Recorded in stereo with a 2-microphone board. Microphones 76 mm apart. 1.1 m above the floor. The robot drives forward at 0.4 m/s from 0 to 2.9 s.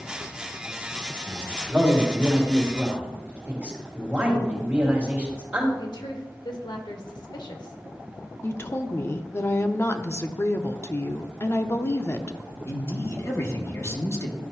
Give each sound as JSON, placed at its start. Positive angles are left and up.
{"t": 1.3, "sound": "a man speaking", "side_deg": -25, "distance_m": 3.0}
{"t": 5.8, "sound": "a woman speaking", "side_deg": 70, "distance_m": 1.3}
{"t": 8.4, "sound": "a woman speaking", "side_deg": 35, "distance_m": 0.6}
{"t": 12.7, "sound": "a man speaking", "side_deg": 35, "distance_m": 1.4}